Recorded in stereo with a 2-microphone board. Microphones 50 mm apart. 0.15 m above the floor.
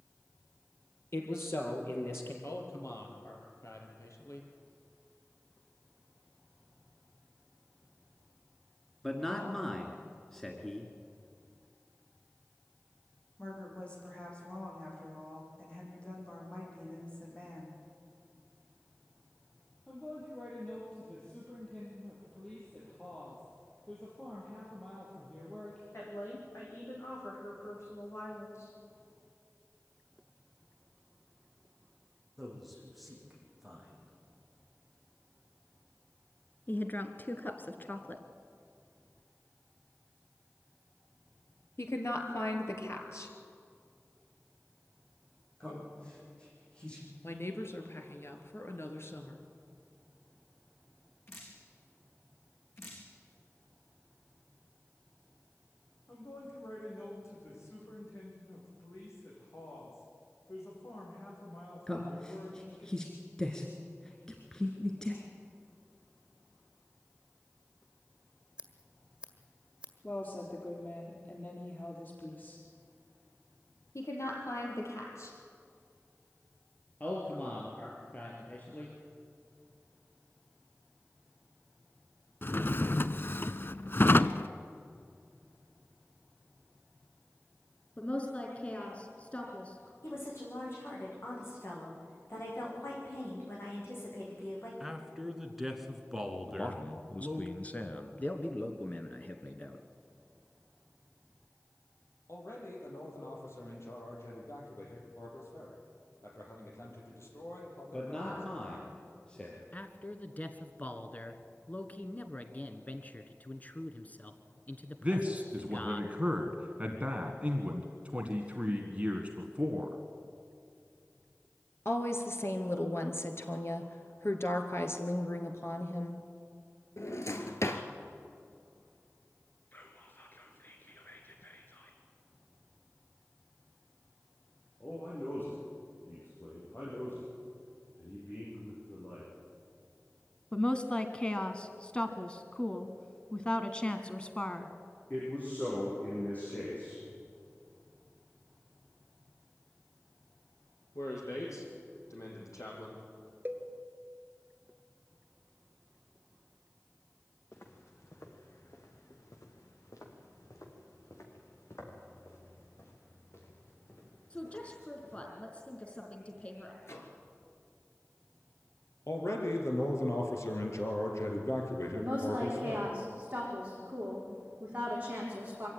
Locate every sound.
1.1 s a man speaking: 50° left (ahead or behind), 4 m
2.4 s a man speaking: 65° left (ahead or behind), 4 m
9.0 s a man speaking: 10° left (ahead or behind), 2 m
13.4 s a woman speaking: 25° left (ahead or behind), 7 m
19.9 s a man speaking: 20° left (ahead or behind), 4.5 m
25.9 s a woman speaking: 60° left (ahead or behind), 7.5 m
32.4 s a man speaking: centre (ahead or behind), 6.5 m
36.7 s a woman speaking: 40° left (ahead or behind), 1.7 m
41.8 s a woman speaking: 55° left (ahead or behind), 3 m
45.6 s a man speaking: 20° left (ahead or behind), 9 m
47.2 s a woman speaking: 55° left (ahead or behind), 2.5 m
51.3 s dripping: 45° left (ahead or behind), 4.5 m
56.1 s a man speaking: 65° left (ahead or behind), 9 m
61.9 s a man speaking: 15° left (ahead or behind), 2 m
68.6 s scissors: 20° right (ahead or behind), 1.6 m
70.0 s a woman speaking: 35° left (ahead or behind), 4 m
74.0 s a woman speaking: 70° left (ahead or behind), 4 m
77.0 s a man speaking: 35° left (ahead or behind), 3 m
82.4 s a drawer: 45° left (ahead or behind), 0.6 m
88.0 s a woman speaking: 25° left (ahead or behind), 5 m
90.0 s a woman speaking: 50° left (ahead or behind), 9.5 m
94.8 s a man speaking: 5° right (ahead or behind), 2 m
96.5 s a man speaking: 30° left (ahead or behind), 1.7 m
98.2 s a man speaking: 30° left (ahead or behind), 1.6 m
102.3 s a man speaking: 60° left (ahead or behind), 5.5 m
107.9 s a man speaking: 15° left (ahead or behind), 3.5 m
109.7 s a man speaking: 30° left (ahead or behind), 1.5 m
115.0 s a man speaking: 25° right (ahead or behind), 1.7 m
121.8 s a woman speaking: 50° left (ahead or behind), 2 m
127.0 s a drawer: 65° left (ahead or behind), 1.7 m
129.7 s whispering: 40° left (ahead or behind), 2.0 m
134.8 s a man speaking: 45° left (ahead or behind), 5.5 m
140.5 s a woman speaking: 20° left (ahead or behind), 1.2 m
145.1 s a man speaking: 35° left (ahead or behind), 6.5 m
150.9 s a man speaking: 75° left (ahead or behind), 6.5 m
153.4 s a cowbell: 35° right (ahead or behind), 1.4 m
157.5 s footsteps: 50° left (ahead or behind), 4.5 m; by 165.3 s 40° left (ahead or behind), 9 m
164.3 s a woman speaking: 25° left (ahead or behind), 5 m
166.8 s a microwave: 55° left (ahead or behind), 2.5 m
169.1 s a man speaking: 60° left (ahead or behind), 3 m
171.9 s a woman speaking: 25° right (ahead or behind), 8.5 m